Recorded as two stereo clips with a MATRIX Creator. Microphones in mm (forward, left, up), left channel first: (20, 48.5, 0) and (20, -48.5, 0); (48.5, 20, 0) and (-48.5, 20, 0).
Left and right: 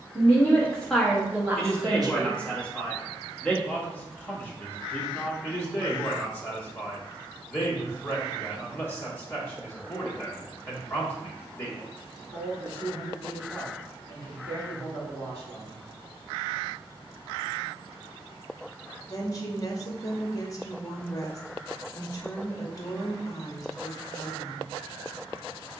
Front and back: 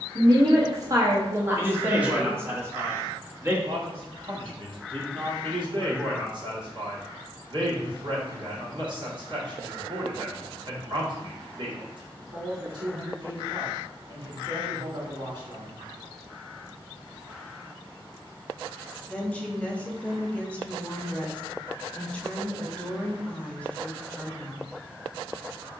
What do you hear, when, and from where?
0.1 s a woman speaking: 140° left, 1.0 m; by 2.4 s 100° right, 1.0 m
1.6 s a man speaking: 155° left, 1.1 m
3.6 s a man speaking: 160° left, 1.2 m
5.4 s a man speaking: 155° left, 1.6 m
12.2 s a man speaking: 155° right, 1.7 m
19.1 s a woman speaking: 70° left, 0.8 m